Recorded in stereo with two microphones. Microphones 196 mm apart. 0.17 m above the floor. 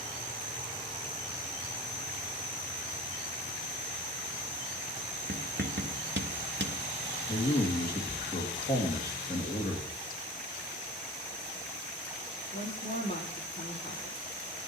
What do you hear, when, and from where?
5.3 s writing: 65° right (ahead or behind), 1.1 m
7.3 s a man speaking: 55° left (ahead or behind), 2.5 m
12.5 s a woman speaking: 75° left (ahead or behind), 5.5 m